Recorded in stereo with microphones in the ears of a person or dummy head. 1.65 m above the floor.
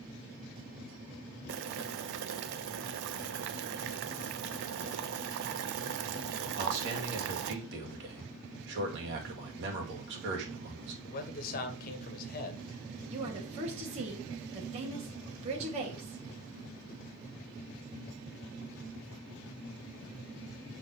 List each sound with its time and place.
1.5 s boiling: 55° right (ahead or behind), 0.5 m
6.5 s a man speaking: 70° right (ahead or behind), 2.5 m
11.0 s a man speaking: 50° left (ahead or behind), 1.4 m
13.1 s a woman speaking: 40° right (ahead or behind), 2.5 m